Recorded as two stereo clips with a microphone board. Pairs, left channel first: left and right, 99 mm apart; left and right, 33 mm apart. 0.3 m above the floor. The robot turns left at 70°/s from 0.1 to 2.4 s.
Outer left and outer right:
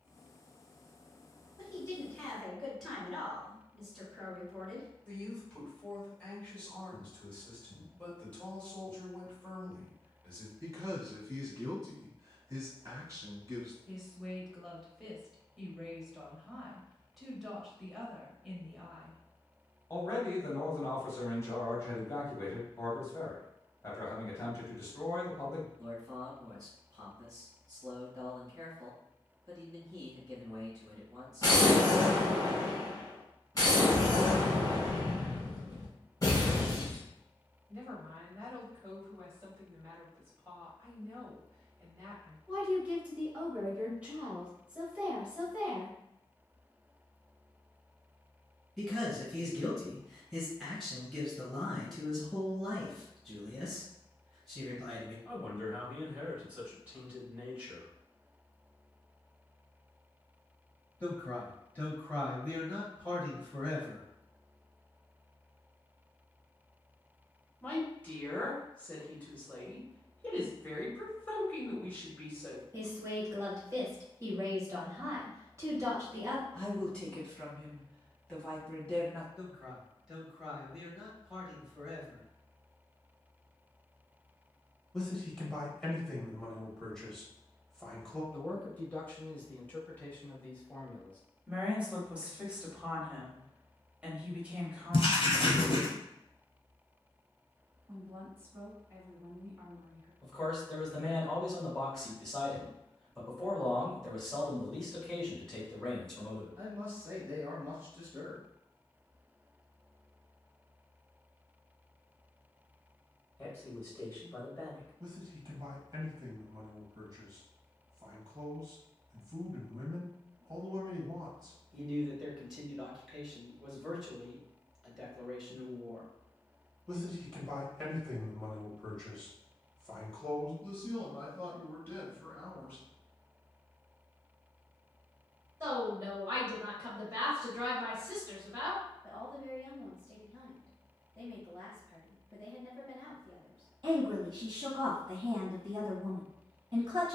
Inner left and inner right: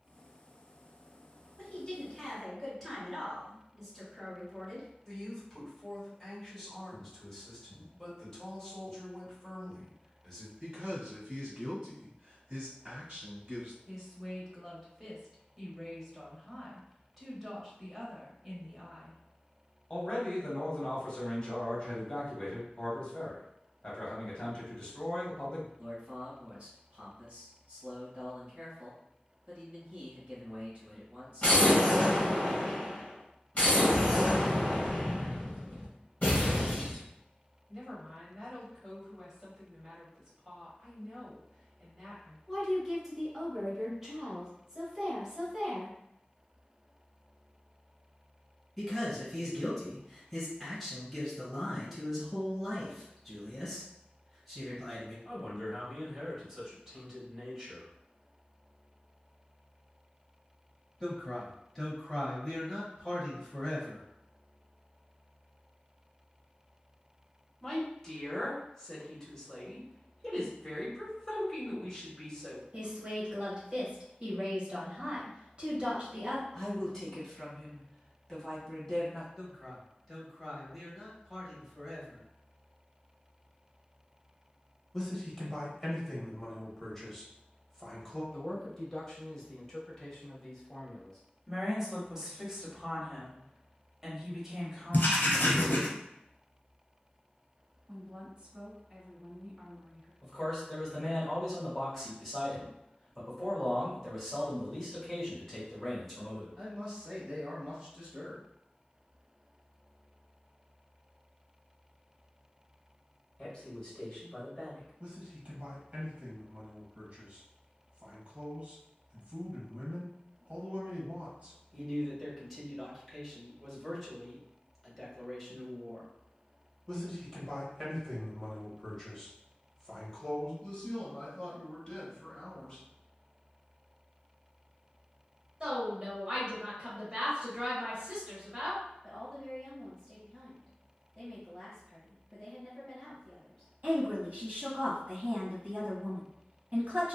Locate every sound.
1.6 s a woman speaking: 55° left, 1.6 m; by 4.9 s straight ahead, 1.6 m
5.0 s a man speaking: 15° left (ahead or behind), 1.5 m
10.6 s a man speaking: 35° right (ahead or behind), 1.6 m
13.9 s a woman speaking: centre (ahead or behind), 1.0 m
19.9 s a man speaking: 30° left (ahead or behind), 1.2 m
25.8 s a man speaking: 40° right (ahead or behind), 1.5 m
31.4 s an explosion: 35° left (ahead or behind), 1.6 m
37.7 s a woman speaking: 25° right (ahead or behind), 1.7 m
42.5 s a woman speaking: 10° right (ahead or behind), 1.2 m
48.8 s a man speaking: centre (ahead or behind), 1.9 m
55.2 s a man speaking: 15° right (ahead or behind), 1.4 m
61.0 s a man speaking: 15° left (ahead or behind), 1.6 m
67.6 s a woman speaking: 15° left (ahead or behind), 1.1 m
72.7 s a woman speaking: 30° right (ahead or behind), 1.2 m
76.5 s a woman speaking: 10° left (ahead or behind), 1.4 m
79.4 s a man speaking: 5° right (ahead or behind), 1.3 m
84.9 s a man speaking: 5° left (ahead or behind), 1.0 m
88.3 s a man speaking: 15° left (ahead or behind), 1.0 m
91.5 s a woman speaking: 15° right (ahead or behind), 1.0 m
94.9 s writing: 65° left (ahead or behind), 0.9 m
97.9 s a woman speaking: 30° right (ahead or behind), 1.6 m
100.2 s a man speaking: 5° left (ahead or behind), 1.5 m
106.6 s a man speaking: 25° right (ahead or behind), 1.4 m
113.4 s a woman speaking: 20° left (ahead or behind), 1.3 m
115.0 s a man speaking: 40° right (ahead or behind), 1.2 m
121.7 s a man speaking: 5° right (ahead or behind), 1.4 m
126.9 s a man speaking: 5° left (ahead or behind), 1.4 m
130.6 s a woman speaking: 20° left (ahead or behind), 1.4 m
135.6 s a woman speaking: 25° right (ahead or behind), 0.9 m
139.0 s a woman speaking: 5° left (ahead or behind), 1.4 m
143.8 s a woman speaking: 50° right (ahead or behind), 1.3 m